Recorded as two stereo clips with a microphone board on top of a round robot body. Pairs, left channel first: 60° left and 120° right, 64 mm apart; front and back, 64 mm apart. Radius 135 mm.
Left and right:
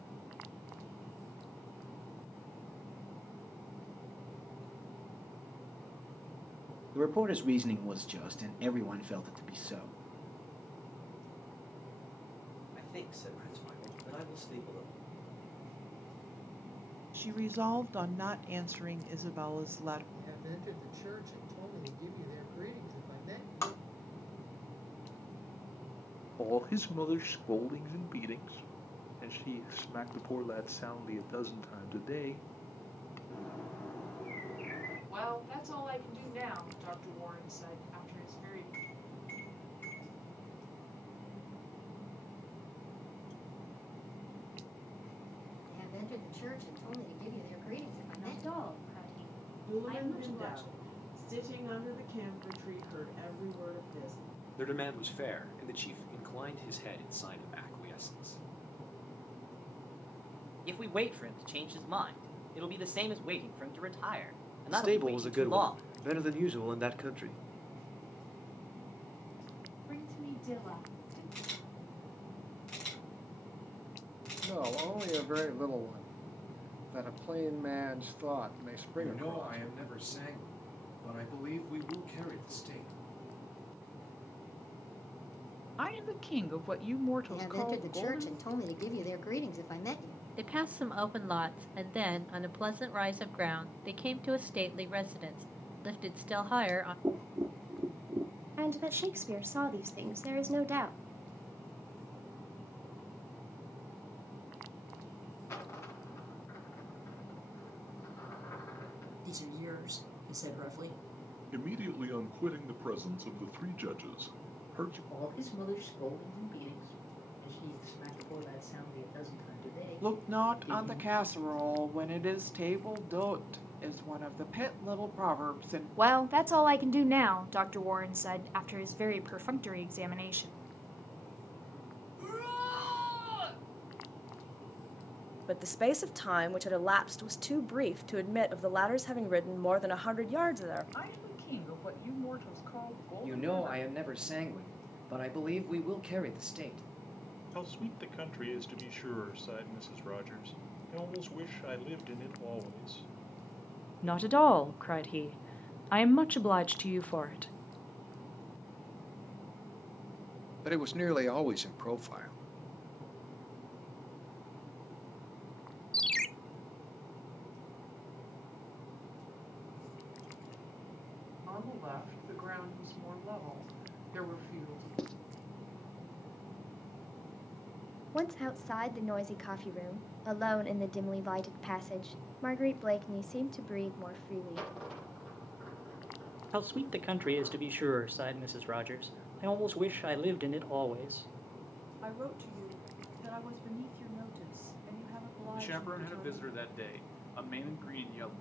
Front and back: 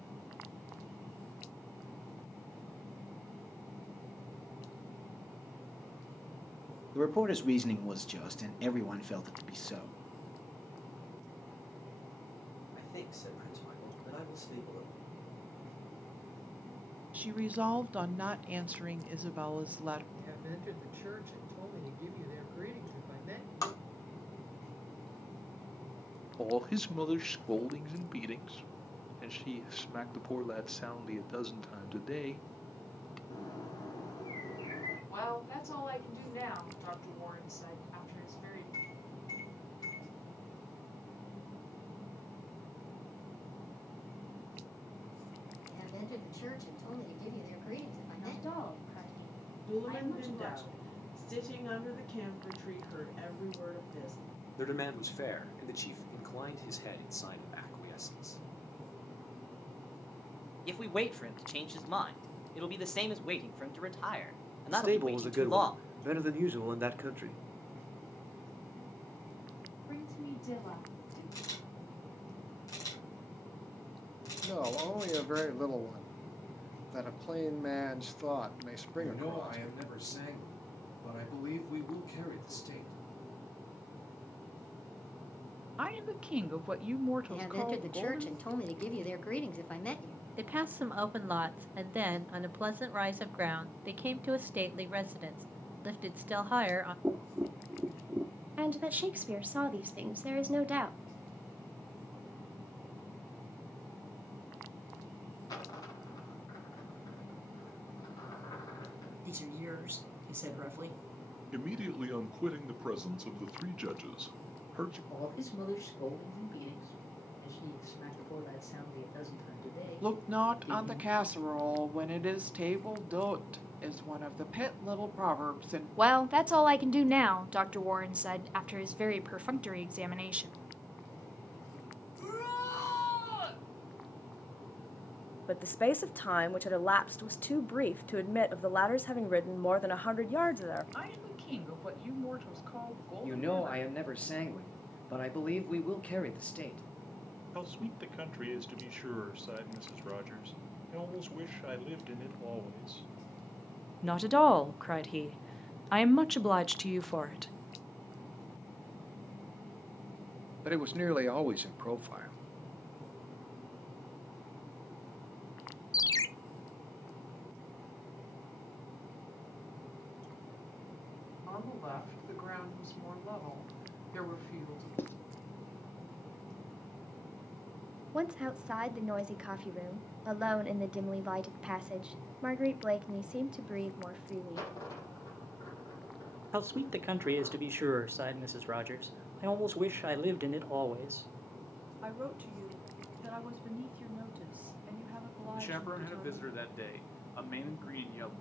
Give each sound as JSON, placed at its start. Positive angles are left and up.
{"t": 7.0, "sound": "a man speaking", "azimuth_deg": -75, "distance_m": 1.4}
{"t": 12.8, "sound": "a man speaking", "azimuth_deg": -10, "distance_m": 3.5}
{"t": 17.1, "sound": "a woman speaking", "azimuth_deg": -130, "distance_m": 0.8}
{"t": 20.1, "sound": "a woman speaking", "azimuth_deg": -125, "distance_m": 3.5}
{"t": 23.6, "sound": "tapping", "azimuth_deg": 20, "distance_m": 2.5}
{"t": 26.4, "sound": "a man speaking", "azimuth_deg": 80, "distance_m": 0.9}
{"t": 33.3, "sound": "a bird", "azimuth_deg": -5, "distance_m": 1.9}
{"t": 35.1, "sound": "a woman speaking", "azimuth_deg": -35, "distance_m": 6.0}
{"t": 38.7, "sound": "a microwave", "azimuth_deg": 0, "distance_m": 6.5}
{"t": 45.7, "sound": "a woman speaking", "azimuth_deg": 10, "distance_m": 4.5}
{"t": 48.2, "sound": "a woman speaking", "azimuth_deg": -15, "distance_m": 3.5}
{"t": 49.7, "sound": "a woman speaking", "azimuth_deg": -65, "distance_m": 4.0}
{"t": 54.6, "sound": "a man speaking", "azimuth_deg": 5, "distance_m": 1.4}
{"t": 60.7, "sound": "a man speaking", "azimuth_deg": -75, "distance_m": 1.3}
{"t": 64.7, "sound": "a man speaking", "azimuth_deg": -175, "distance_m": 1.2}
{"t": 69.9, "sound": "a woman speaking", "azimuth_deg": -15, "distance_m": 3.5}
{"t": 71.3, "sound": "a camera shutter", "azimuth_deg": -15, "distance_m": 5.5}
{"t": 74.4, "sound": "a man speaking", "azimuth_deg": -85, "distance_m": 1.4}
{"t": 79.0, "sound": "a man speaking", "azimuth_deg": -5, "distance_m": 5.0}
{"t": 85.8, "sound": "a woman speaking", "azimuth_deg": 140, "distance_m": 0.8}
{"t": 87.3, "sound": "a woman speaking", "azimuth_deg": 65, "distance_m": 1.3}
{"t": 90.4, "sound": "a woman speaking", "azimuth_deg": -160, "distance_m": 0.8}
{"t": 97.0, "sound": "tapping", "azimuth_deg": -120, "distance_m": 1.5}
{"t": 98.6, "sound": "a woman speaking", "azimuth_deg": -130, "distance_m": 1.4}
{"t": 105.5, "sound": "a dropped coin", "azimuth_deg": 15, "distance_m": 2.5}
{"t": 109.2, "sound": "a woman speaking", "azimuth_deg": -125, "distance_m": 3.0}
{"t": 111.5, "sound": "a man speaking", "azimuth_deg": -115, "distance_m": 1.0}
{"t": 115.1, "sound": "a man speaking", "azimuth_deg": 25, "distance_m": 2.5}
{"t": 120.0, "sound": "a woman speaking", "azimuth_deg": -135, "distance_m": 1.2}
{"t": 126.0, "sound": "a woman speaking", "azimuth_deg": -125, "distance_m": 0.8}
{"t": 132.2, "sound": "a shout", "azimuth_deg": -50, "distance_m": 7.0}
{"t": 135.5, "sound": "a woman speaking", "azimuth_deg": -35, "distance_m": 0.8}
{"t": 140.9, "sound": "a woman speaking", "azimuth_deg": 85, "distance_m": 2.0}
{"t": 143.2, "sound": "a man speaking", "azimuth_deg": -55, "distance_m": 1.3}
{"t": 147.5, "sound": "a man speaking", "azimuth_deg": 120, "distance_m": 1.5}
{"t": 154.0, "sound": "a woman speaking", "azimuth_deg": 85, "distance_m": 0.8}
{"t": 160.7, "sound": "a man speaking", "azimuth_deg": 160, "distance_m": 0.7}
{"t": 165.9, "sound": "a ringtone", "azimuth_deg": -20, "distance_m": 0.5}
{"t": 171.5, "sound": "a woman speaking", "azimuth_deg": -60, "distance_m": 5.0}
{"t": 175.0, "sound": "writing", "azimuth_deg": -10, "distance_m": 1.3}
{"t": 178.1, "sound": "a woman speaking", "azimuth_deg": 130, "distance_m": 1.1}
{"t": 184.6, "sound": "a dropped coin", "azimuth_deg": -25, "distance_m": 5.5}
{"t": 186.5, "sound": "a man speaking", "azimuth_deg": -160, "distance_m": 1.2}
{"t": 192.0, "sound": "a woman speaking", "azimuth_deg": -135, "distance_m": 1.2}
{"t": 195.6, "sound": "a man speaking", "azimuth_deg": 25, "distance_m": 1.4}